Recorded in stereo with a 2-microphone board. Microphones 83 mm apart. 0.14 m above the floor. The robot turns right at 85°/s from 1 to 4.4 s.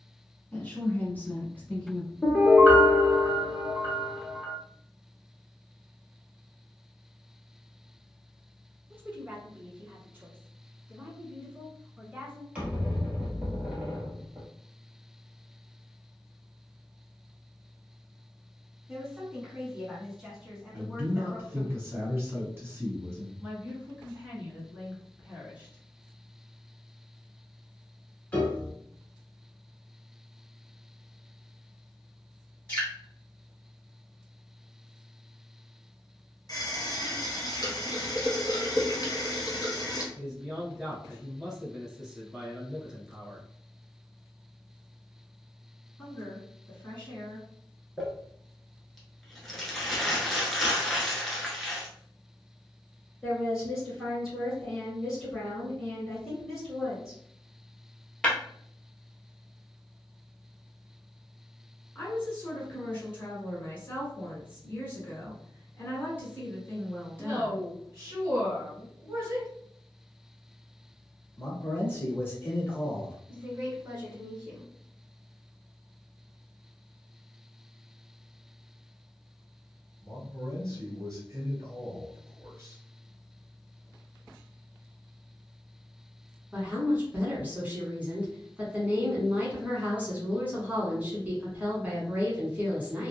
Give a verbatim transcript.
That sure helps, like thinking of. Which would you rather be if you had the choice? Divinely beautiful or dazzling? There was something crazy about his gestures and I the do words that not broke from think a sadder sight to see was it. My beautiful companion at length perished. It is beyond doubt that he must have been assisted by an omnipotent power. hunger, the fresh air. There was Mister Farnsworth and Mister Brown and I think Mister Woods. I was a sort of commercial traveler myself once, years ago, and I like to see the thing well done. No, sure. Was it? Montmorency was in it all. It is a great pleasure to meet you. Montmorency was in it all, of course. But how much better, so she reasoned, that the name and might of her house as rulers of Holland should be upheld by a brave and fearless knight.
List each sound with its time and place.
0.5 s a woman speaking: 20° left (ahead or behind), 1.1 m; by 2.1 s 5° left (ahead or behind), 1.1 m
2.2 s a piano: 165° left, 0.9 m; by 4.5 s 10° right, 0.9 m
8.9 s a woman speaking: 25° right (ahead or behind), 1.1 m
12.6 s a squeak: 15° right (ahead or behind), 1.6 m
18.9 s a woman speaking: 5° right (ahead or behind), 1.1 m
20.7 s a man speaking: 30° right (ahead or behind), 1.6 m
23.4 s a woman speaking: 20° right (ahead or behind), 1.6 m
28.3 s a piano: 20° left (ahead or behind), 1.0 m
32.7 s dripping: 20° left (ahead or behind), 1.6 m
36.5 s a running tap: 50° left (ahead or behind), 1.4 m
40.1 s a man speaking: 5° right (ahead or behind), 1.8 m
46.0 s a woman speaking: 20° left (ahead or behind), 1.4 m
48.0 s crumpling: 5° left (ahead or behind), 0.9 m
53.2 s a woman speaking: centre (ahead or behind), 1.8 m
58.2 s breaking glass: 10° left (ahead or behind), 1.5 m
62.0 s a woman speaking: 25° left (ahead or behind), 1.4 m
67.2 s a woman speaking: 25° right (ahead or behind), 1.6 m
71.4 s a man speaking: 25° left (ahead or behind), 1.2 m
73.3 s a woman speaking: 25° right (ahead or behind), 1.3 m
80.0 s a man speaking: 35° right (ahead or behind), 1.8 m
86.5 s a woman speaking: 20° right (ahead or behind), 1.2 m